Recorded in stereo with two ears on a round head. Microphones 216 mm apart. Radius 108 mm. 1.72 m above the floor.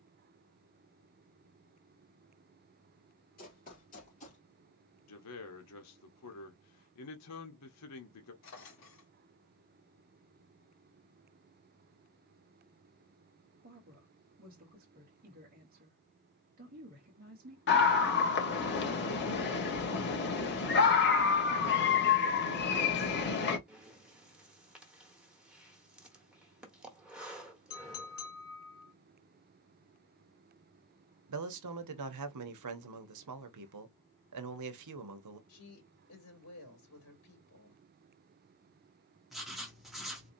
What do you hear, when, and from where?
3.4 s running footsteps: 40° left (ahead or behind), 2 m; by 4.4 s 30° left (ahead or behind), 2 m
5.1 s a man speaking: 70° left (ahead or behind), 1.0 m
8.4 s a drawer: 55° left (ahead or behind), 2 m
13.6 s a woman speaking: 40° right (ahead or behind), 1.2 m
17.7 s a scream: 50° left (ahead or behind), 1.4 m
23.7 s breathing: 5° right (ahead or behind), 1.0 m
27.7 s a clink: 70° left (ahead or behind), 2.5 m
31.3 s a man speaking: 85° right, 0.9 m
35.5 s a woman speaking: 70° left (ahead or behind), 2.5 m
39.3 s writing: centre (ahead or behind), 1.3 m